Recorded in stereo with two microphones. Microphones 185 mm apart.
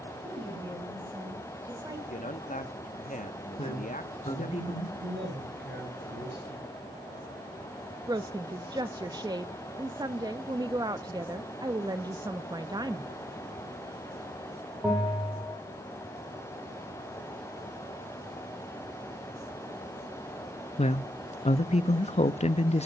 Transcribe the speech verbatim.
You know, that hand is the axe. Rose pink is just your shade, and someday, when we go out together, I will lend you some of my diamonds. Well, other people have hoped and been disappointed.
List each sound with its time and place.
0.2 s a woman speaking: 25° right (ahead or behind), 7 m; by 2.0 s 15° right (ahead or behind), 4.5 m
2.1 s a man speaking: 45° left (ahead or behind), 1.3 m
3.6 s a man speaking: 35° left (ahead or behind), 2.5 m
5.0 s a man speaking: 70° right (ahead or behind), 5 m
8.1 s a woman speaking: 20° right (ahead or behind), 0.6 m
14.8 s a bell: 10° right (ahead or behind), 6.5 m
20.8 s a man speaking: 35° left (ahead or behind), 0.6 m